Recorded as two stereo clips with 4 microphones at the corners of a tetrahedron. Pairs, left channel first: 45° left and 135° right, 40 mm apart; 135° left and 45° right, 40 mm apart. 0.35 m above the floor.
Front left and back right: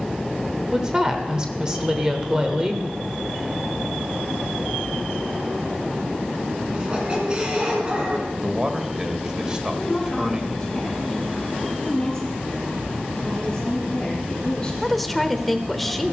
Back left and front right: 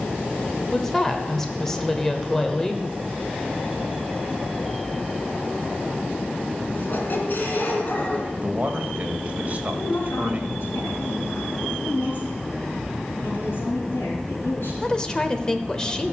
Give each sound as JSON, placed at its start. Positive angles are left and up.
{"t": 0.7, "sound": "a woman speaking", "azimuth_deg": -165, "distance_m": 1.1}
{"t": 6.8, "sound": "a squeak", "azimuth_deg": 165, "distance_m": 2.0}
{"t": 8.3, "sound": "a man speaking", "azimuth_deg": -75, "distance_m": 1.3}
{"t": 9.7, "sound": "a woman speaking", "azimuth_deg": 125, "distance_m": 4.5}
{"t": 11.8, "sound": "a woman speaking", "azimuth_deg": 105, "distance_m": 4.5}
{"t": 14.8, "sound": "a woman speaking", "azimuth_deg": 130, "distance_m": 0.8}